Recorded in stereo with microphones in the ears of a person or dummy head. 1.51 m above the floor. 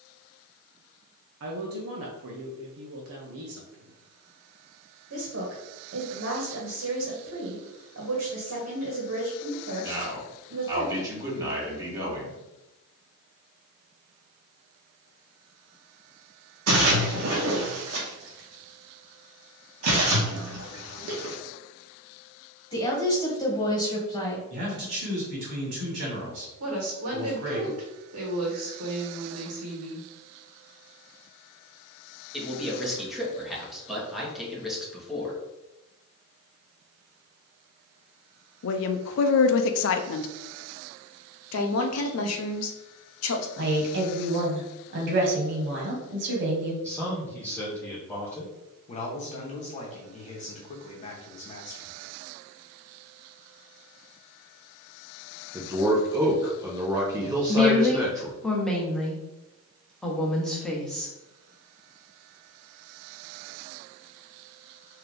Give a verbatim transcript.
I will do one up for you if you will tell me something. This book is the last of a series of three, of which the second is abridged from the first, Now, and the I'll third... bid you good night and be going. The eldest of the boys replied, "You have to choose between two generals. What a splendid coat, they will exclaim when they see me. It will be a risky trip, perhaps, but I've taken risks before." William quivered with excitement. Drawing one can of mushrooms, chopped... I ate every one, undressing meanwhile, and surveying the... Some, he said, he had parted. When all was done to his liking, he hastened quickly back to his master. The dwarfed oak on the rocky hillside Merely, is natural. Or mainly, a woman's face.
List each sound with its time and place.
1.4 s a woman speaking: 75° right (ahead or behind), 0.7 m
5.1 s a woman speaking: 80° right, 1.3 m
9.8 s a man speaking: 20° right (ahead or behind), 1.8 m
16.7 s a splash: 75° right (ahead or behind), 1.1 m
22.7 s a woman speaking: 25° left (ahead or behind), 1.5 m
24.5 s a man speaking: 60° right (ahead or behind), 1.7 m
26.6 s a woman speaking: 80° right, 1.2 m
32.3 s a man speaking: centre (ahead or behind), 1.5 m
38.6 s a woman speaking: 70° left (ahead or behind), 0.5 m
41.5 s a woman speaking: 90° left, 0.7 m
43.6 s a woman speaking: 65° right (ahead or behind), 1.4 m
46.8 s a man speaking: 15° left (ahead or behind), 1.1 m
48.9 s a man speaking: 40° left (ahead or behind), 1.0 m
55.5 s a man speaking: 15° right (ahead or behind), 0.8 m
57.5 s a woman speaking: 5° left (ahead or behind), 0.9 m